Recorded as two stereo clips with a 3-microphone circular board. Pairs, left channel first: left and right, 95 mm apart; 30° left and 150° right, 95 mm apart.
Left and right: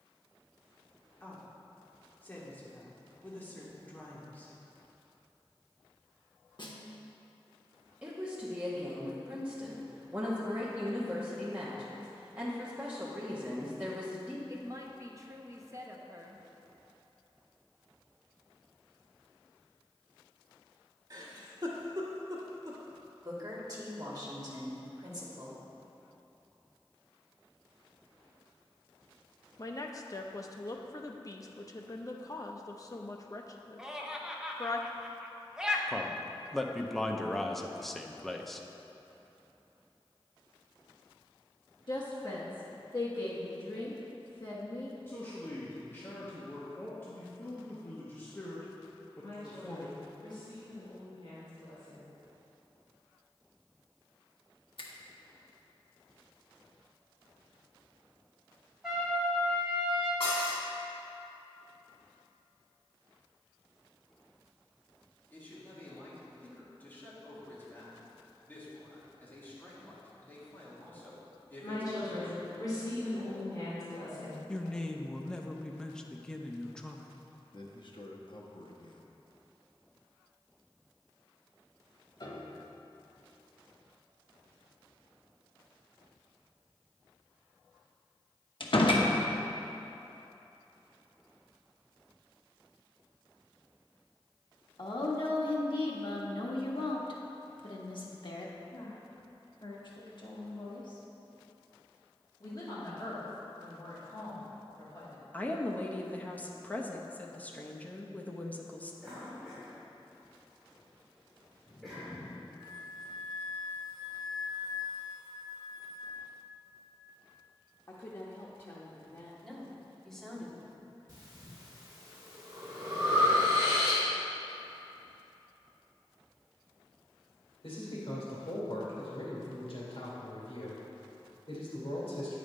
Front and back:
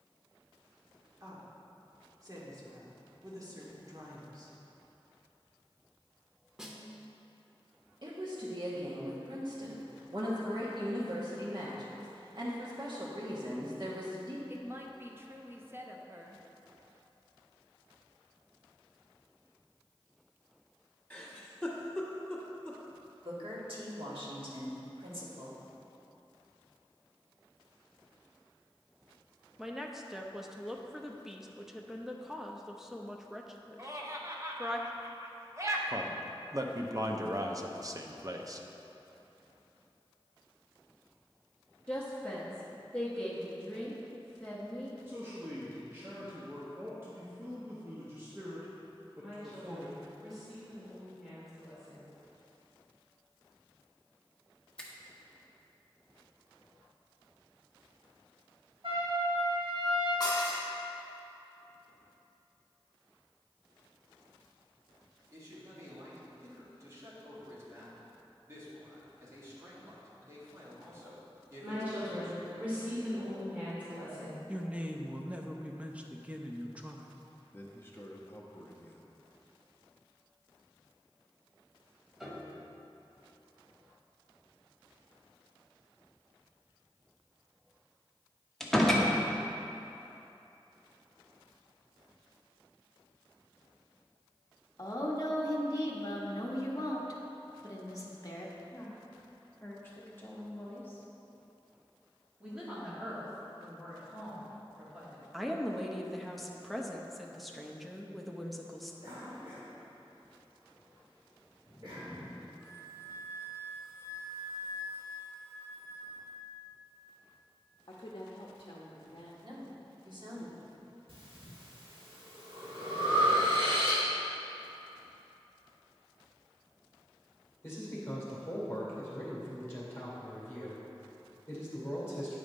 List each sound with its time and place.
1.2 s a woman speaking: 160° left, 1.6 m
6.6 s a snare drum: 125° left, 0.9 m
8.0 s a woman speaking: 160° right, 1.1 m
14.5 s a woman speaking: 105° right, 0.7 m
21.1 s a giggle: 50° right, 1.2 m
23.2 s a woman speaking: 135° right, 1.7 m
29.6 s a woman speaking: 125° left, 0.6 m
33.8 s laughter: 165° right, 0.8 m
35.9 s a man speaking: 175° left, 0.6 m
41.9 s a woman speaking: 105° left, 0.9 m
45.1 s a man speaking: 150° left, 1.0 m
49.2 s a woman speaking: 125° left, 2.5 m
54.8 s a finger snap: 110° left, 0.9 m
58.8 s a trumpet: 175° right, 2.5 m
60.2 s dishes clattering: 75° left, 2 m
65.3 s a man speaking: 155° left, 1.9 m
71.6 s a woman speaking: 140° left, 2.5 m
74.5 s a man speaking: 160° left, 0.5 m
77.5 s a man speaking: 90° left, 0.9 m
82.2 s a piano: 125° left, 1.3 m
88.6 s a door slam: 115° left, 0.8 m
94.8 s a woman speaking: 75° left, 1.0 m
98.7 s a woman speaking: 95° left, 1.3 m
102.4 s a woman speaking: 135° left, 2 m
105.3 s a woman speaking: 120° left, 0.6 m
109.0 s a cough: 175° left, 2 m
112.6 s a flute: 80° left, 1.1 m
117.9 s a woman speaking: 45° left, 0.7 m
119.4 s a woman speaking: 175° left, 1.5 m
121.1 s breathing: 140° right, 1.7 m
127.6 s a man speaking: 95° left, 2.5 m